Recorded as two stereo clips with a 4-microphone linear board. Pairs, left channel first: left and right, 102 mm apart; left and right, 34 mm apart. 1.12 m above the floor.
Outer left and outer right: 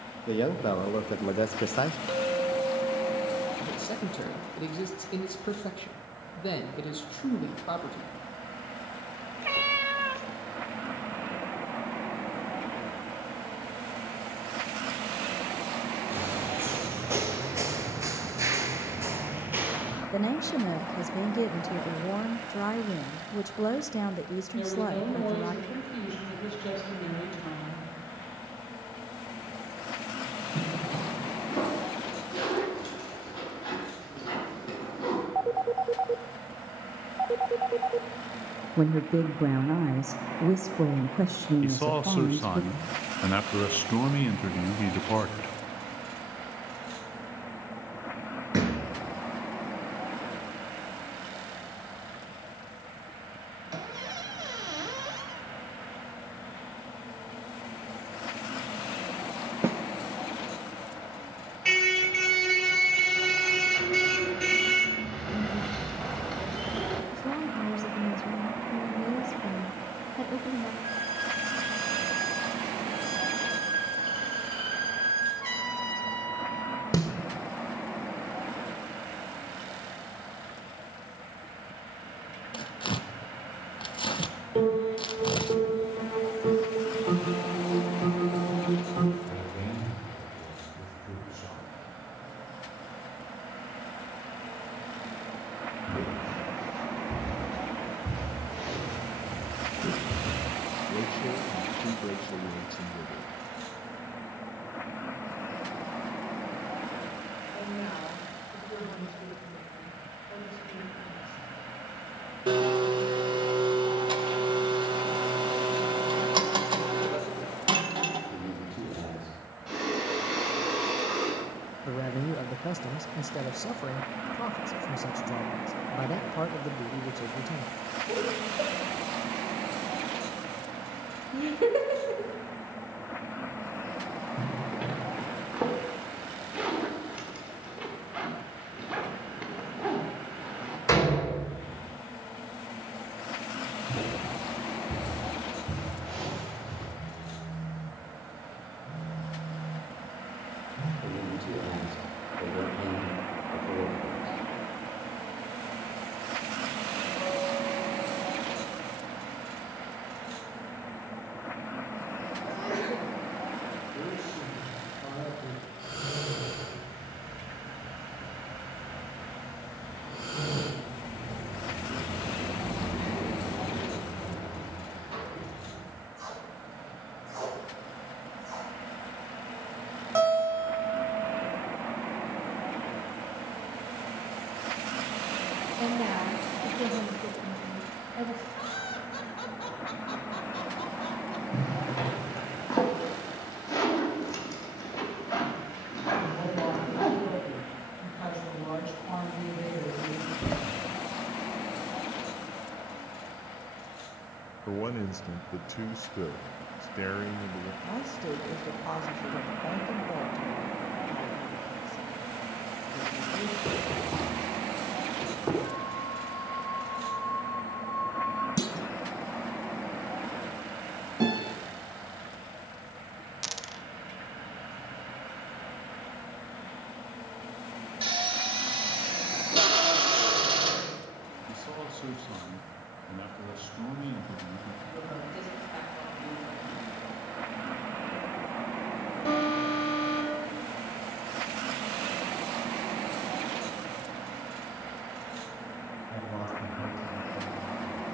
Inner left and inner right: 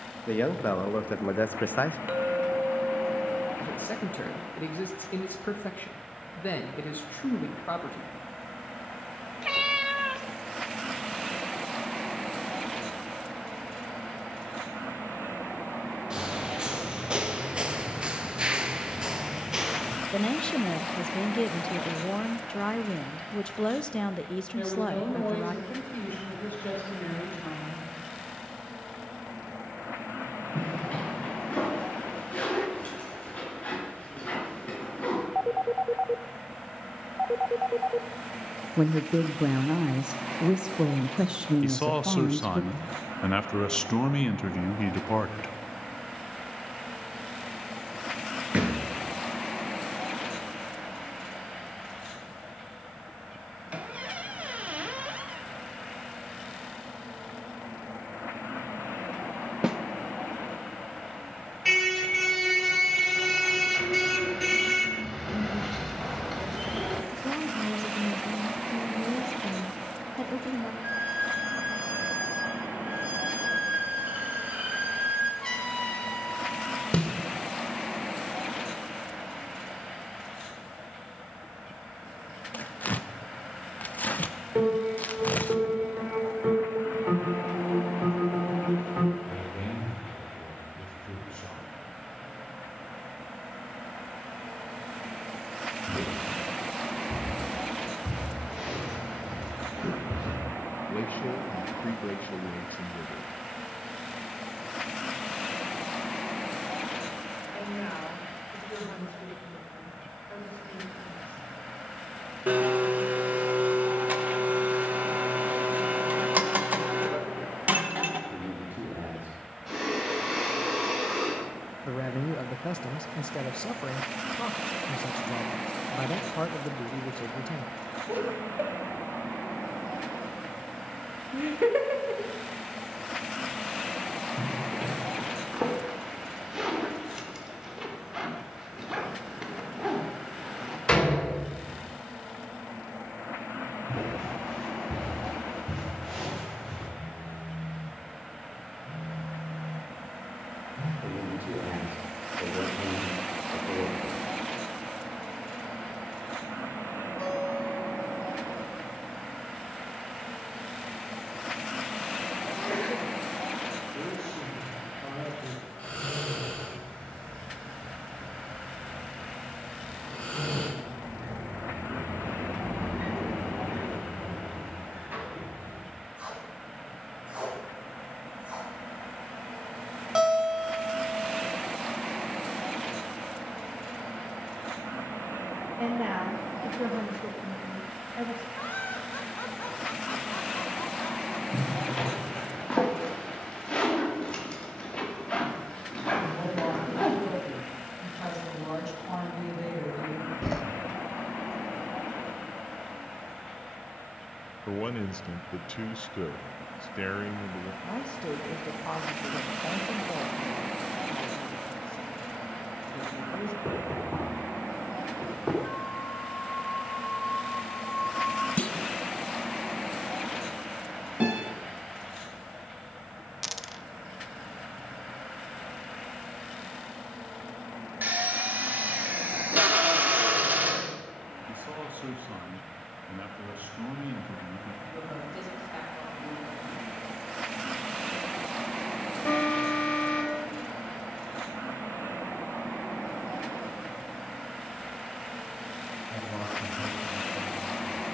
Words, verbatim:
The young fella looked at Modeste precisely. If it's second-served, it exists in its perfection. Then it is truly property. The name Chinook has been given to the warm, dry wind which blows down the eastern There was slope no of the noise or Rockies. confusion. It was just a merry time. When her big brown eyes, wistful and questioning He as saw a Sir fawn's, Simon, and after a stormy interview he departed. Those long hours of misery, when Milly's brain had opened enough. And again it was with good sorrow. Glacial and pre-glacial lakes and rivers. And now, if your Highness will permit me, I will speak of peace. To ask. The revenue of the customs, instead of suffering, profits from such drawbacks, by that part of the booty which is retained. Permit me to ask, for what end or for what purpose? Very soon, tie up with And now, if your Highness will permit me, I will... Hold on difficulty, because of a large quantity of air here. For one instant the two stood, staring into one. My state is deposited at the Bank of Baltimore, replied Barbicane simply. It is replaced. He saw Sir Simon, and after a stormy interview he... You are both disrespectful and impertinent. I have lost my hope in returning to the King.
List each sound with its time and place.
0.3 s a man speaking: 60° left (ahead or behind), 1.4 m
2.1 s a clink: 80° right, 0.9 m
3.6 s a man speaking: 65° left (ahead or behind), 1.1 m
9.4 s a cat meowing: 25° right (ahead or behind), 0.7 m
16.1 s footsteps: 20° right (ahead or behind), 2.5 m; by 20.0 s 15° right (ahead or behind), 1.8 m
20.1 s a woman speaking: 35° left (ahead or behind), 0.7 m
24.6 s a woman speaking: 75° left (ahead or behind), 4 m
30.6 s a zipper: 50° left (ahead or behind), 6.5 m
35.4 s a phone ringing: 30° right (ahead or behind), 0.7 m
38.8 s a woman speaking: 30° right (ahead or behind), 0.6 m
41.6 s a man speaking: 20° left (ahead or behind), 0.7 m
48.5 s a thud: 40° right (ahead or behind), 5 m
53.7 s a squeak: 45° right (ahead or behind), 0.5 m
59.6 s a snare drum: 25° right (ahead or behind), 0.6 m
61.6 s a car horn: 5° left (ahead or behind), 2.5 m
67.1 s a woman speaking: 10° left (ahead or behind), 1.8 m
70.8 s a violin: 80° right, 3.5 m
75.4 s a trumpet: 25° left (ahead or behind), 5 m
76.9 s a snare drum: 40° left (ahead or behind), 1.5 m
82.5 s tearing paper: 60° left (ahead or behind), 0.8 m
84.5 s a piano: 80° right, 3.5 m
89.2 s a man speaking: 30° left (ahead or behind), 4.5 m
95.9 s footsteps: centre (ahead or behind), 8 m; by 100.3 s 25° right (ahead or behind), 11 m
100.9 s a man speaking: 60° left (ahead or behind), 1.0 m
107.5 s a woman speaking: 65° left (ahead or behind), 4 m
112.5 s a blender: 55° right (ahead or behind), 1.3 m
118.3 s a man speaking: 85° right, 3 m
119.7 s breathing: 5° right (ahead or behind), 8 m
121.8 s a man speaking: 35° left (ahead or behind), 0.7 m
128.1 s laughter: 75° right (ahead or behind), 3 m
134.4 s a zipper: 15° right (ahead or behind), 2.5 m
140.9 s a door slam: 35° left (ahead or behind), 4 m
143.9 s footsteps: 20° left (ahead or behind), 6 m; by 146.9 s centre (ahead or behind), 9.5 m
147.0 s a phone buzzing: 55° left (ahead or behind), 7 m
151.0 s a man speaking: 85° right, 3.5 m
157.2 s a guitar: 45° left (ahead or behind), 8.5 m
162.5 s a sneeze: 40° left (ahead or behind), 2 m
163.9 s a man speaking: 35° left (ahead or behind), 3 m
165.8 s snoring: 50° left (ahead or behind), 9 m
170.8 s a sliding door: 85° right, 6.5 m
176.2 s tape being pulled: 35° right (ahead or behind), 7.5 m
180.2 s a guitar: 25° right (ahead or behind), 2 m
185.8 s a woman speaking: 70° right (ahead or behind), 1.8 m
188.6 s laughter: 75° left (ahead or behind), 2 m
191.5 s a zipper: 35° left (ahead or behind), 3.5 m
196.2 s a woman speaking: 15° left (ahead or behind), 9.5 m
200.4 s a door slam: 10° left (ahead or behind), 1.3 m
204.7 s a man speaking: 35° left (ahead or behind), 0.5 m
207.8 s a woman speaking: 35° left (ahead or behind), 1.6 m
213.7 s knocking: 20° right (ahead or behind), 3.5 m
215.6 s a flute: 55° left (ahead or behind), 2 m
218.6 s a clunk: 45° left (ahead or behind), 1.0 m
221.2 s a guitar: 45° right (ahead or behind), 6 m
223.4 s a dropped coin: centre (ahead or behind), 0.6 m
228.0 s a drill: 65° right (ahead or behind), 1.8 m
231.5 s a man speaking: 60° right (ahead or behind), 1.4 m
234.8 s a woman speaking: 5° left (ahead or behind), 5 m
239.2 s an alarm: 80° left, 5.5 m
246.1 s a man speaking: 35° left (ahead or behind), 6 m